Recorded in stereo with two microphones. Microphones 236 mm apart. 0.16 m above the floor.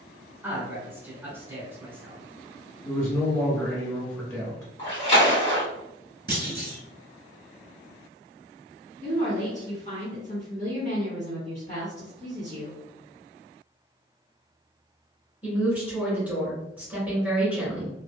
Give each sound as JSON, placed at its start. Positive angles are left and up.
{"t": 0.4, "sound": "a man speaking", "side_deg": -10, "distance_m": 1.1}
{"t": 2.9, "sound": "a man speaking", "side_deg": 15, "distance_m": 1.1}
{"t": 4.8, "sound": "a splash", "side_deg": 25, "distance_m": 1.9}
{"t": 6.3, "sound": "a clunk", "side_deg": -45, "distance_m": 1.0}
{"t": 9.0, "sound": "a woman speaking", "side_deg": 35, "distance_m": 1.8}
{"t": 15.4, "sound": "a woman speaking", "side_deg": -5, "distance_m": 1.5}